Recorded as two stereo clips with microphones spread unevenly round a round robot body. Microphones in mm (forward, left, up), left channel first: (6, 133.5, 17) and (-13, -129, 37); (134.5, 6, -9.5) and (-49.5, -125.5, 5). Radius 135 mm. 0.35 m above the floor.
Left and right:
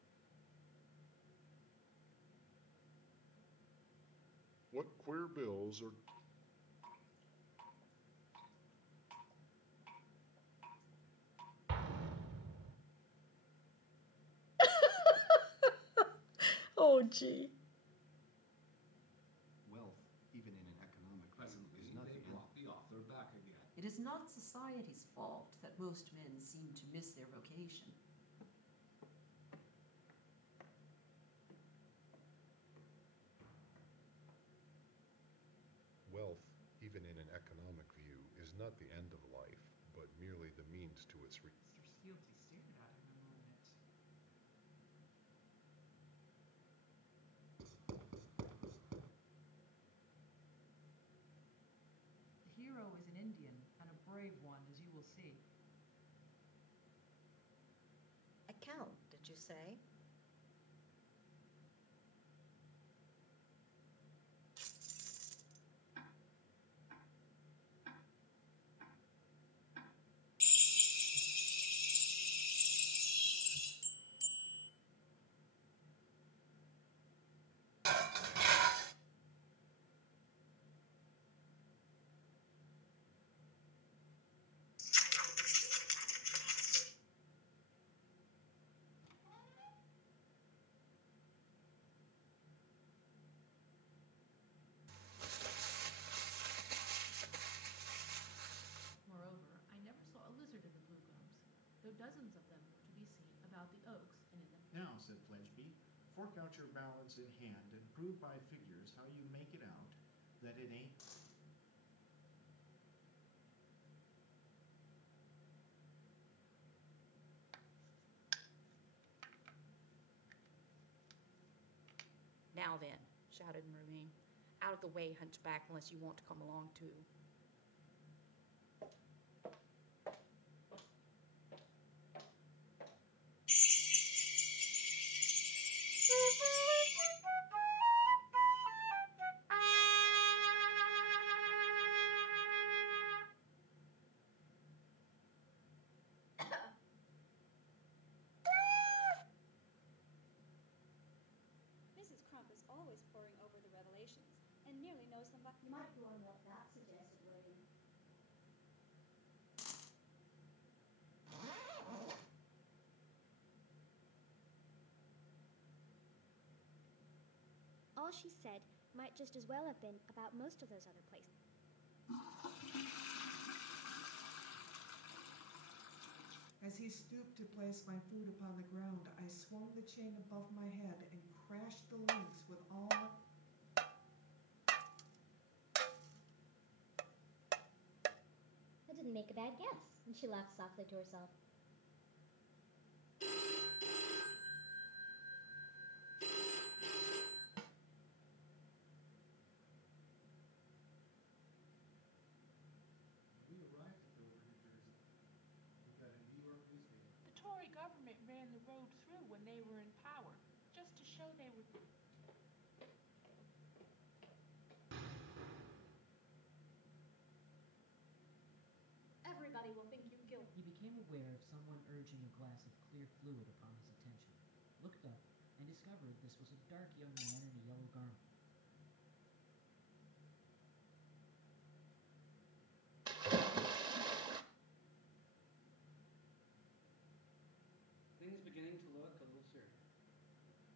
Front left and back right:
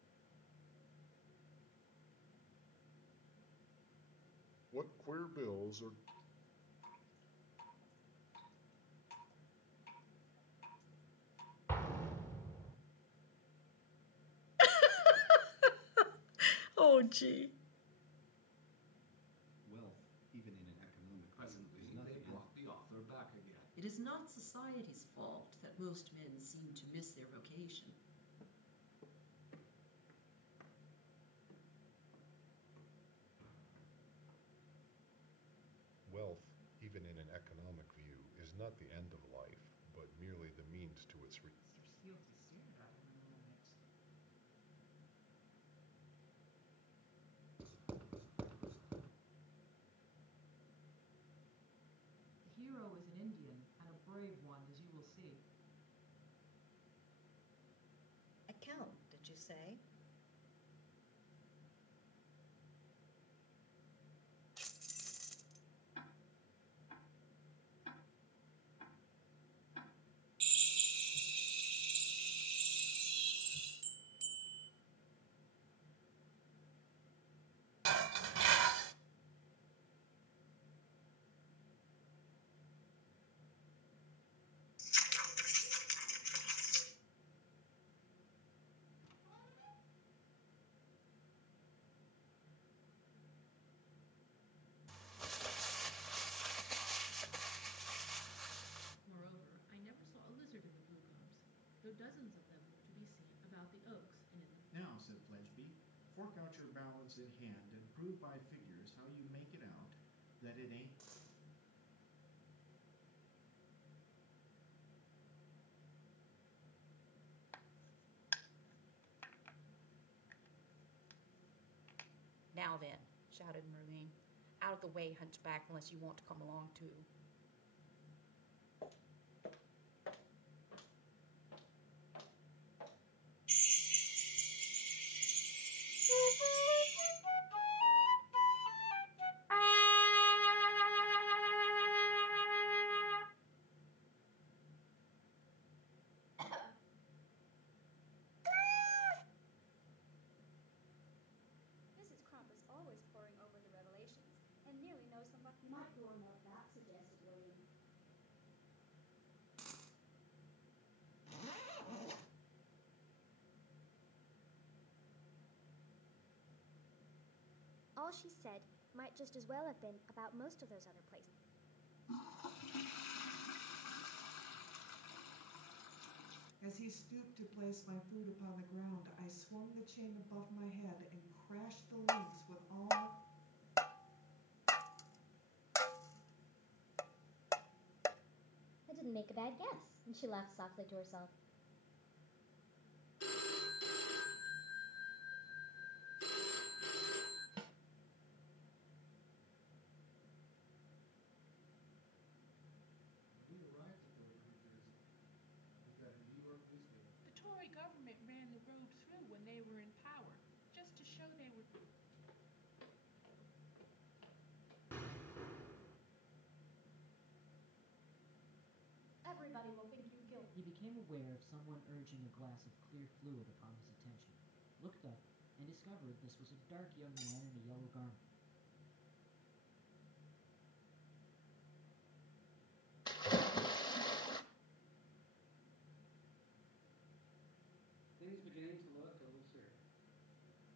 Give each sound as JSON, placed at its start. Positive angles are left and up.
{"t": 4.7, "sound": "a man speaking", "azimuth_deg": 0, "distance_m": 1.2}
{"t": 6.1, "sound": "dripping", "azimuth_deg": -10, "distance_m": 6.5}
{"t": 11.7, "sound": "an explosion", "azimuth_deg": -45, "distance_m": 2.5}
{"t": 14.6, "sound": "a giggle", "azimuth_deg": 15, "distance_m": 0.6}
{"t": 19.6, "sound": "a man speaking", "azimuth_deg": 100, "distance_m": 3.0}
{"t": 21.4, "sound": "a man speaking", "azimuth_deg": 40, "distance_m": 4.5}
{"t": 23.8, "sound": "a woman speaking", "azimuth_deg": 5, "distance_m": 3.5}
{"t": 28.4, "sound": "footsteps", "azimuth_deg": 115, "distance_m": 2.0}
{"t": 33.4, "sound": "an explosion", "azimuth_deg": 115, "distance_m": 6.5}
{"t": 36.1, "sound": "a man speaking", "azimuth_deg": -115, "distance_m": 1.1}
{"t": 41.6, "sound": "a woman speaking", "azimuth_deg": 70, "distance_m": 4.0}
{"t": 47.6, "sound": "writing", "azimuth_deg": -60, "distance_m": 2.5}
{"t": 52.5, "sound": "a woman speaking", "azimuth_deg": 145, "distance_m": 3.0}
{"t": 58.5, "sound": "a woman speaking", "azimuth_deg": 5, "distance_m": 1.7}
{"t": 64.6, "sound": "keys jangling", "azimuth_deg": -50, "distance_m": 0.9}
{"t": 66.0, "sound": "ticking", "azimuth_deg": -25, "distance_m": 5.5}
{"t": 70.4, "sound": "a drill", "azimuth_deg": 140, "distance_m": 5.0}
{"t": 73.8, "sound": "a bell", "azimuth_deg": 145, "distance_m": 1.3}
{"t": 77.8, "sound": "dishes clattering", "azimuth_deg": -140, "distance_m": 1.0}
{"t": 84.8, "sound": "scissors", "azimuth_deg": 65, "distance_m": 2.0}
{"t": 89.0, "sound": "a squeak", "azimuth_deg": 65, "distance_m": 2.5}
{"t": 94.9, "sound": "crumpling", "azimuth_deg": -50, "distance_m": 0.9}
{"t": 99.1, "sound": "a woman speaking", "azimuth_deg": 0, "distance_m": 5.5}
{"t": 104.7, "sound": "a man speaking", "azimuth_deg": 75, "distance_m": 2.0}
{"t": 111.0, "sound": "a dropped coin", "azimuth_deg": 125, "distance_m": 4.5}
{"t": 117.5, "sound": "a crack", "azimuth_deg": -45, "distance_m": 0.9}
{"t": 122.5, "sound": "a woman speaking", "azimuth_deg": -125, "distance_m": 1.0}
{"t": 128.8, "sound": "footsteps", "azimuth_deg": -35, "distance_m": 1.4}
{"t": 133.5, "sound": "a drill", "azimuth_deg": 120, "distance_m": 3.5}
{"t": 136.1, "sound": "a flute", "azimuth_deg": -10, "distance_m": 0.6}
{"t": 139.5, "sound": "a trumpet", "azimuth_deg": -45, "distance_m": 0.6}
{"t": 146.4, "sound": "a cough", "azimuth_deg": 135, "distance_m": 3.5}
{"t": 148.4, "sound": "a cat meowing", "azimuth_deg": -145, "distance_m": 0.5}
{"t": 152.0, "sound": "a woman speaking", "azimuth_deg": 140, "distance_m": 1.6}
{"t": 155.6, "sound": "a woman speaking", "azimuth_deg": 110, "distance_m": 7.0}
{"t": 159.6, "sound": "a dropped coin", "azimuth_deg": 125, "distance_m": 1.1}
{"t": 161.3, "sound": "a zipper", "azimuth_deg": -20, "distance_m": 3.0}
{"t": 168.0, "sound": "a woman speaking", "azimuth_deg": -85, "distance_m": 0.8}
{"t": 172.1, "sound": "a toilet flushing", "azimuth_deg": 45, "distance_m": 0.8}
{"t": 176.6, "sound": "a woman speaking", "azimuth_deg": 60, "distance_m": 6.0}
{"t": 182.1, "sound": "tapping", "azimuth_deg": -40, "distance_m": 0.5}
{"t": 188.9, "sound": "a woman speaking", "azimuth_deg": -35, "distance_m": 1.3}
{"t": 193.2, "sound": "a phone ringing", "azimuth_deg": 25, "distance_m": 3.5}
{"t": 197.6, "sound": "a snare drum", "azimuth_deg": -75, "distance_m": 1.7}
{"t": 203.4, "sound": "a man speaking", "azimuth_deg": 50, "distance_m": 5.0}
{"t": 207.2, "sound": "a woman speaking", "azimuth_deg": -5, "distance_m": 3.0}
{"t": 211.7, "sound": "footsteps", "azimuth_deg": 15, "distance_m": 6.5}
{"t": 214.9, "sound": "an explosion", "azimuth_deg": -45, "distance_m": 2.0}
{"t": 219.2, "sound": "a woman speaking", "azimuth_deg": 135, "distance_m": 2.0}
{"t": 220.6, "sound": "a man speaking", "azimuth_deg": -70, "distance_m": 2.5}
{"t": 227.2, "sound": "cutlery clinking", "azimuth_deg": 110, "distance_m": 1.4}
{"t": 233.1, "sound": "a splash", "azimuth_deg": -20, "distance_m": 1.5}
{"t": 238.2, "sound": "a man speaking", "azimuth_deg": 105, "distance_m": 8.0}